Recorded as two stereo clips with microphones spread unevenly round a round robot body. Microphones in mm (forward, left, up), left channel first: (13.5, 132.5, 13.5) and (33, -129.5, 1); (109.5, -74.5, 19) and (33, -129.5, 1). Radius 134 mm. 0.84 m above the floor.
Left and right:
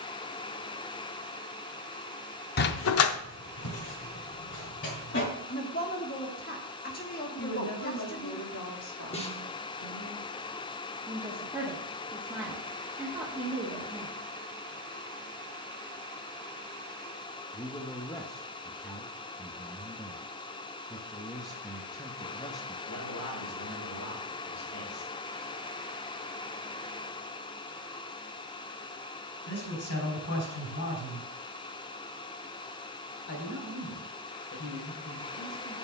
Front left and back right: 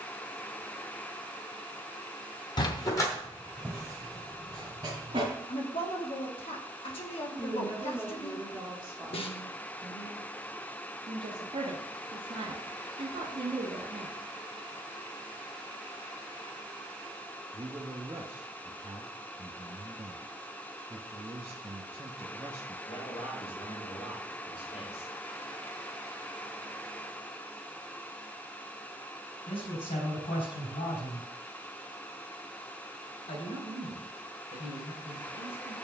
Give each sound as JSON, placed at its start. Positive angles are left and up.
{"t": 2.6, "sound": "a dog barking", "azimuth_deg": 55, "distance_m": 0.6}
{"t": 5.5, "sound": "a woman speaking", "azimuth_deg": 45, "distance_m": 2.0}
{"t": 7.4, "sound": "a woman speaking", "azimuth_deg": 120, "distance_m": 2.0}
{"t": 9.1, "sound": "a snare drum", "azimuth_deg": 25, "distance_m": 1.3}
{"t": 11.1, "sound": "a woman speaking", "azimuth_deg": -165, "distance_m": 1.5}
{"t": 17.5, "sound": "a man speaking", "azimuth_deg": 170, "distance_m": 0.8}
{"t": 22.9, "sound": "a man speaking", "azimuth_deg": 65, "distance_m": 4.0}
{"t": 29.5, "sound": "a man speaking", "azimuth_deg": 65, "distance_m": 5.0}
{"t": 33.3, "sound": "a man speaking", "azimuth_deg": 55, "distance_m": 3.0}